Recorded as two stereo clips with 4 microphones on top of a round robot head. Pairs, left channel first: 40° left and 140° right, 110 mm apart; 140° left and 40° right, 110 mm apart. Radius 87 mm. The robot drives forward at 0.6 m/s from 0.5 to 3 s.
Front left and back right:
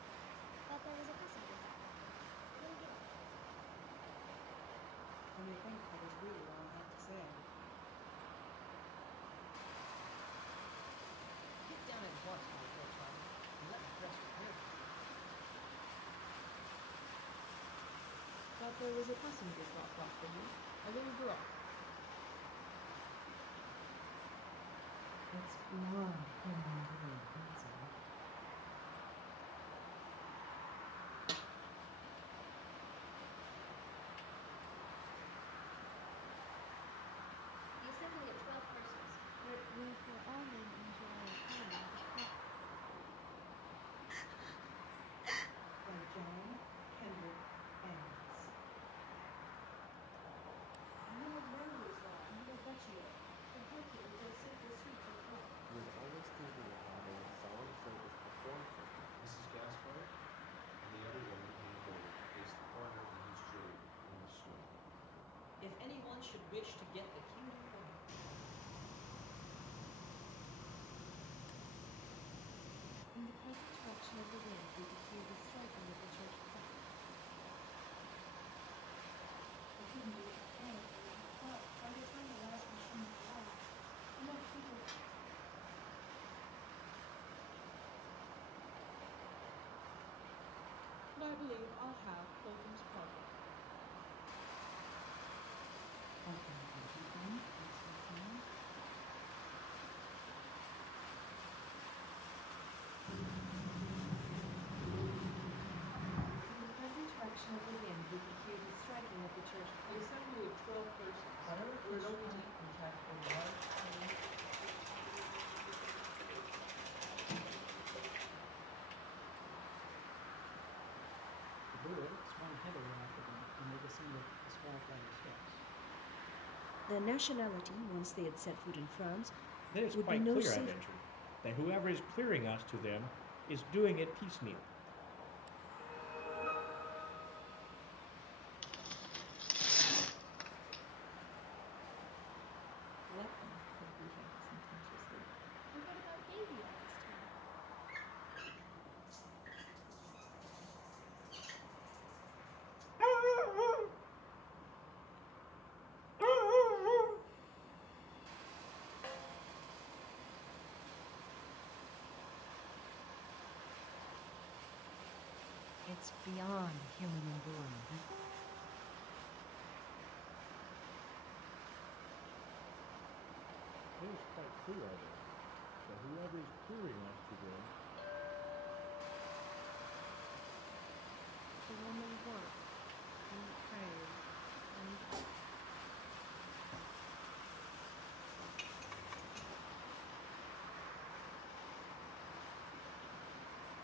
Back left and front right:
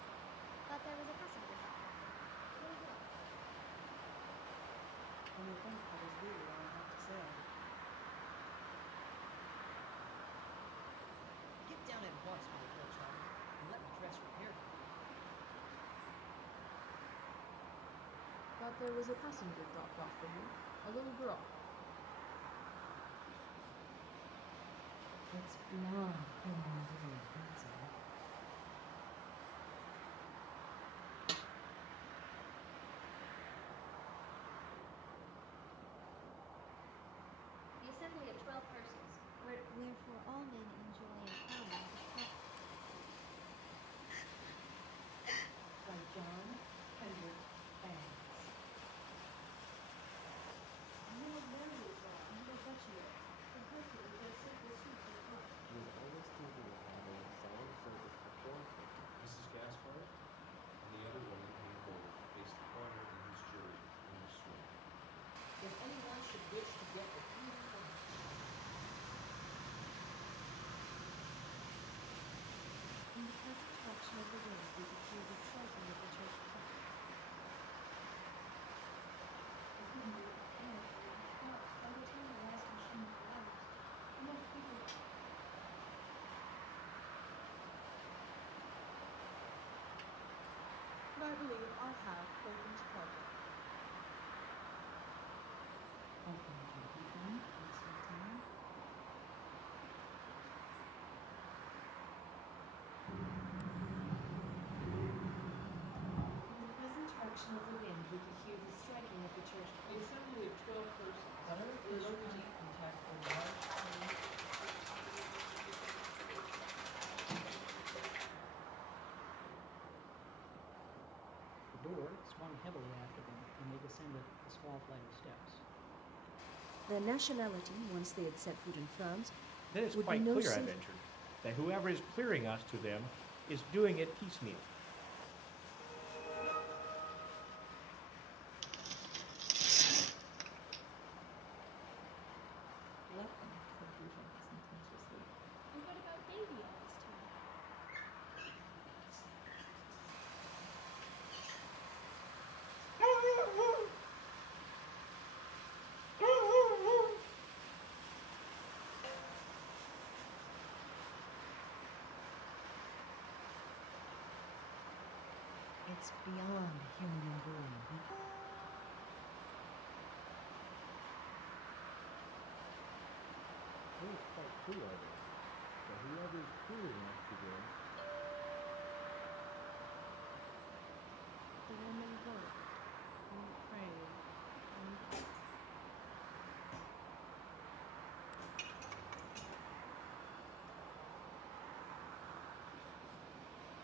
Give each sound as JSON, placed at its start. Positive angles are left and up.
{"t": 0.7, "sound": "a woman speaking", "azimuth_deg": -130, "distance_m": 0.6}
{"t": 5.3, "sound": "a woman speaking", "azimuth_deg": 15, "distance_m": 2.5}
{"t": 11.7, "sound": "a man speaking", "azimuth_deg": -10, "distance_m": 1.4}
{"t": 18.6, "sound": "a woman speaking", "azimuth_deg": 80, "distance_m": 0.9}
{"t": 25.3, "sound": "a woman speaking", "azimuth_deg": -100, "distance_m": 1.3}
{"t": 31.3, "sound": "a snare drum", "azimuth_deg": -85, "distance_m": 1.1}
{"t": 37.8, "sound": "a woman speaking", "azimuth_deg": 35, "distance_m": 3.0}
{"t": 39.7, "sound": "a woman speaking", "azimuth_deg": -85, "distance_m": 0.8}
{"t": 41.3, "sound": "dishes clattering", "azimuth_deg": 55, "distance_m": 4.5}
{"t": 44.1, "sound": "crying", "azimuth_deg": 135, "distance_m": 0.8}
{"t": 45.9, "sound": "a woman speaking", "azimuth_deg": 40, "distance_m": 6.0}
{"t": 51.0, "sound": "a woman speaking", "azimuth_deg": 95, "distance_m": 10.0}
{"t": 55.7, "sound": "a man speaking", "azimuth_deg": 160, "distance_m": 1.2}
{"t": 59.2, "sound": "a man speaking", "azimuth_deg": 95, "distance_m": 10.0}
{"t": 65.6, "sound": "a man speaking", "azimuth_deg": 75, "distance_m": 3.5}
{"t": 68.0, "sound": "a hiss", "azimuth_deg": 45, "distance_m": 1.0}
{"t": 73.2, "sound": "a woman speaking", "azimuth_deg": 0, "distance_m": 1.2}
{"t": 79.8, "sound": "a woman speaking", "azimuth_deg": 125, "distance_m": 4.5}
{"t": 84.9, "sound": "a snare drum", "azimuth_deg": 135, "distance_m": 6.5}
{"t": 91.2, "sound": "a woman speaking", "azimuth_deg": -105, "distance_m": 1.4}
{"t": 96.2, "sound": "a woman speaking", "azimuth_deg": -5, "distance_m": 2.5}
{"t": 103.1, "sound": "breathing", "azimuth_deg": 95, "distance_m": 4.5}
{"t": 106.5, "sound": "a woman speaking", "azimuth_deg": 120, "distance_m": 3.0}
{"t": 109.9, "sound": "a woman speaking", "azimuth_deg": 100, "distance_m": 3.5}
{"t": 111.5, "sound": "a woman speaking", "azimuth_deg": 100, "distance_m": 9.5}
{"t": 113.2, "sound": "a splash", "azimuth_deg": -130, "distance_m": 1.4}
{"t": 117.3, "sound": "a microwave", "azimuth_deg": 55, "distance_m": 0.8}
{"t": 121.7, "sound": "a man speaking", "azimuth_deg": -140, "distance_m": 1.7}
{"t": 126.9, "sound": "a woman speaking", "azimuth_deg": 20, "distance_m": 0.6}
{"t": 129.7, "sound": "a man speaking", "azimuth_deg": 45, "distance_m": 1.0}
{"t": 135.8, "sound": "a whoosh", "azimuth_deg": 120, "distance_m": 4.5}
{"t": 138.6, "sound": "tearing paper", "azimuth_deg": -35, "distance_m": 0.9}
{"t": 143.1, "sound": "a woman speaking", "azimuth_deg": 180, "distance_m": 2.0}
{"t": 145.7, "sound": "a woman speaking", "azimuth_deg": -90, "distance_m": 1.5}
{"t": 147.9, "sound": "a squeak", "azimuth_deg": 130, "distance_m": 6.5}
{"t": 153.0, "sound": "a dog barking", "azimuth_deg": 120, "distance_m": 1.0}
{"t": 159.0, "sound": "a snare drum", "azimuth_deg": 115, "distance_m": 1.8}
{"t": 165.9, "sound": "a woman speaking", "azimuth_deg": 125, "distance_m": 0.7}
{"t": 168.1, "sound": "a guitar", "azimuth_deg": -150, "distance_m": 1.5}
{"t": 174.0, "sound": "a man speaking", "azimuth_deg": 180, "distance_m": 0.7}
{"t": 178.0, "sound": "a clink", "azimuth_deg": 5, "distance_m": 1.8}
{"t": 181.7, "sound": "a woman speaking", "azimuth_deg": -55, "distance_m": 0.9}
{"t": 185.1, "sound": "cutlery clinking", "azimuth_deg": 165, "distance_m": 0.8}
{"t": 188.6, "sound": "a rattle", "azimuth_deg": -50, "distance_m": 2.5}